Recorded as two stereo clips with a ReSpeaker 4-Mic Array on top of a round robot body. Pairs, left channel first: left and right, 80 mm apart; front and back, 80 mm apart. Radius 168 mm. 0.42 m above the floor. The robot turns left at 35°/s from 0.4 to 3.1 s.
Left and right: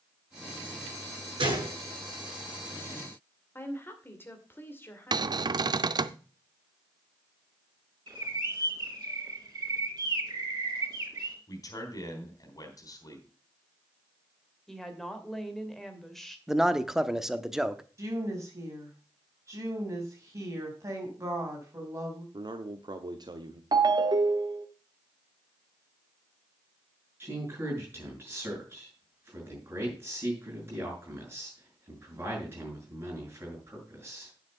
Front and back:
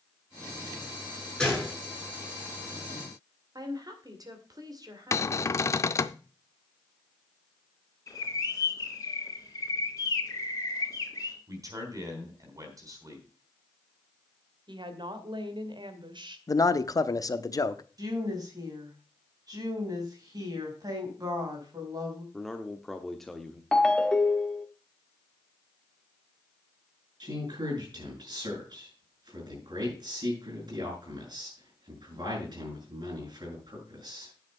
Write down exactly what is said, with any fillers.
I am happy to have pleased your highness. We turned in and went to sleep. He had not lain in ambush. The naughty cleverness of the joke. June is here. June is here. Thank God for lovely. Bernardo will probably tell you. She encouraged him to search for the great secret of the alchemists and provided him with money for the purpose.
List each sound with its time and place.
1.4 s a gunshot: 80° right, 7 m; by 1.8 s 95° right, 7 m
3.5 s a woman speaking: 150° left, 2.5 m
5.1 s a cupboard door: 55° right, 0.5 m
8.1 s a bird: 50° right, 3 m
11.5 s a man speaking: 135° left, 4 m
14.7 s a woman speaking: 175° left, 2 m
16.5 s a man speaking: 5° right, 1.0 m
18.0 s a woman speaking: 145° right, 4.5 m
22.3 s a man speaking: 85° right, 1.1 m
23.7 s a ringtone: 80° right, 1.3 m
27.2 s a man speaking: 150° right, 6.5 m